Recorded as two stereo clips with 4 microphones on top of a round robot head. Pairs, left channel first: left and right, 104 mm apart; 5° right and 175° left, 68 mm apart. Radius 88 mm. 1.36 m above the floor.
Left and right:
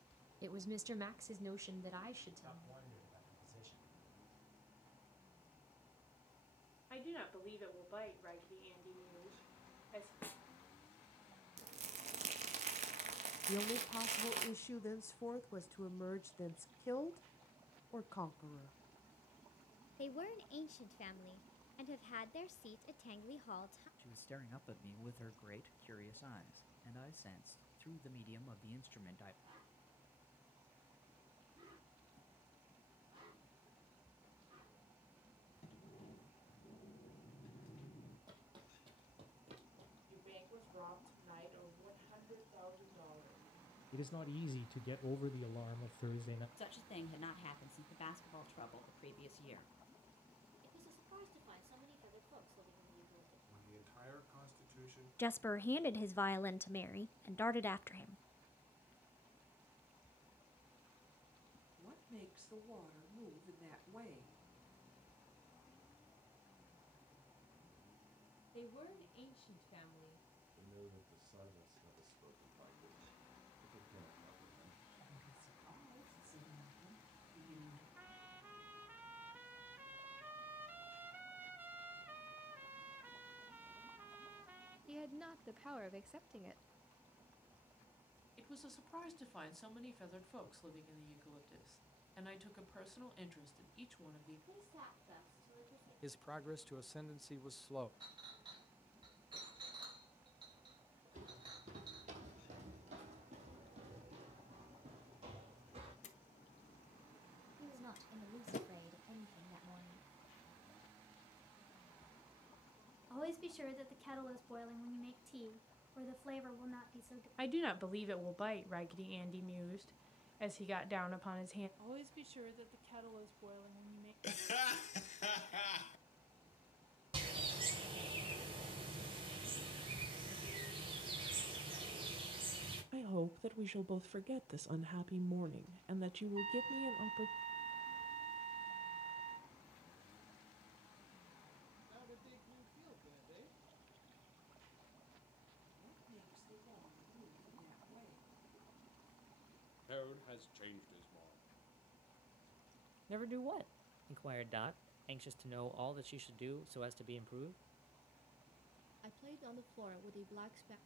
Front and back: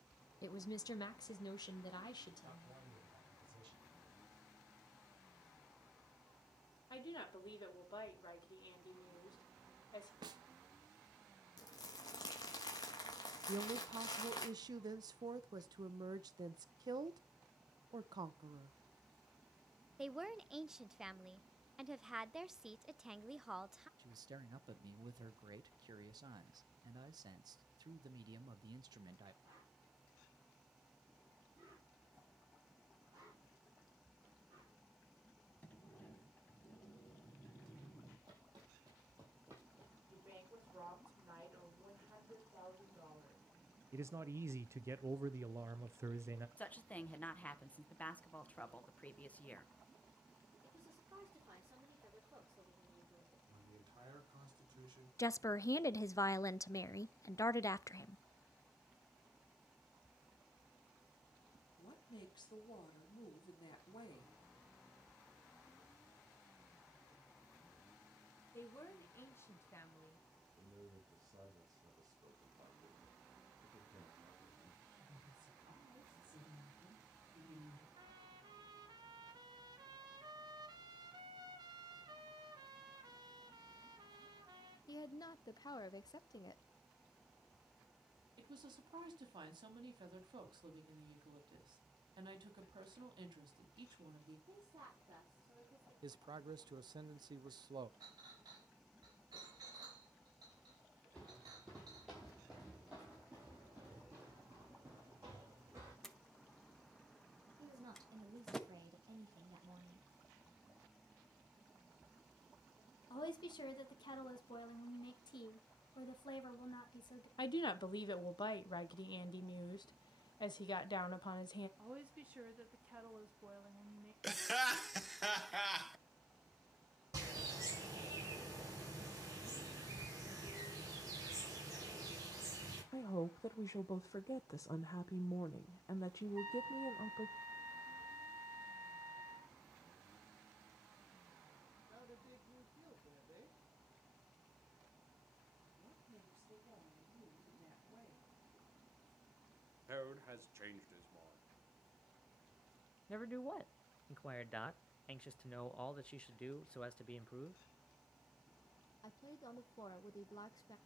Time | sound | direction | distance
0.4 | a woman speaking | 35° right | 0.5 m
2.4 | a man speaking | 150° right | 5.5 m
6.9 | a woman speaking | 10° left | 3 m
10.2 | a snare drum | 165° left | 1.0 m
11.6 | crumpling | 55° right | 1.0 m
13.5 | a woman speaking | 155° left | 0.7 m
20.0 | a woman speaking | 95° left | 0.5 m
24.0 | a man speaking | 160° left | 0.6 m
29.4 | a whoosh | 135° right | 6 m
35.6 | a sliding door | 60° left | 1.5 m
38.3 | footsteps | 140° right | 3.5 m
40.1 | a woman speaking | 110° right | 5.5 m
43.9 | a man speaking | 130° left | 0.7 m
46.6 | a woman speaking | 65° left | 1.4 m
50.6 | a woman speaking | 115° right | 4 m
53.5 | a man speaking | 160° right | 4 m
55.2 | a woman speaking | 25° left | 0.6 m
61.8 | a woman speaking | 10° right | 3 m
68.5 | a woman speaking | 50° left | 1.8 m
70.5 | a man speaking | 140° right | 1.9 m
74.8 | a woman speaking | 160° right | 4 m
78.0 | a trumpet | 165° right | 2 m
84.9 | a woman speaking | 5° right | 0.6 m
88.4 | a woman speaking | straight behind | 2.5 m
94.5 | a woman speaking | 145° right | 4 m
96.0 | a man speaking | straight behind | 0.6 m
98.0 | a clink | 135° right | 4 m
101.2 | footsteps | 85° right | 3 m
106.0 | a door slam | 80° left | 1.3 m
107.6 | a woman speaking | 150° right | 1.7 m
113.1 | a woman speaking | straight ahead | 1.6 m
117.4 | a woman speaking | straight ahead | 0.8 m
121.8 | a woman speaking | 110° right | 1.2 m
124.2 | laughter | 90° left | 0.9 m
127.1 | a bird | 130° right | 4 m
132.9 | a woman speaking | 55° right | 0.6 m
136.3 | a trumpet | 125° right | 4.5 m
141.9 | a woman speaking | 125° right | 3 m
145.8 | a woman speaking | 120° right | 3 m
149.9 | a man speaking | 125° left | 1.3 m
153.1 | a man speaking | 75° right | 0.5 m
159.0 | a woman speaking | 55° right | 0.6 m